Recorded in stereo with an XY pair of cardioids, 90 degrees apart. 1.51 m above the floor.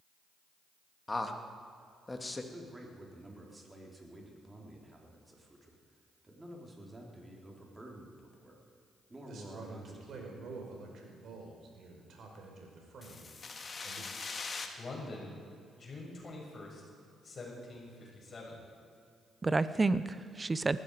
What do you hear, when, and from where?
1.1 s a man speaking: 20° left, 2 m
2.5 s a man speaking: 20° right, 4 m
9.3 s a man speaking: 65° right, 5 m
13.0 s keys jangling: 40° left, 1.8 m
14.8 s a man speaking: 40° left, 7 m
19.4 s a woman speaking: 25° right, 0.7 m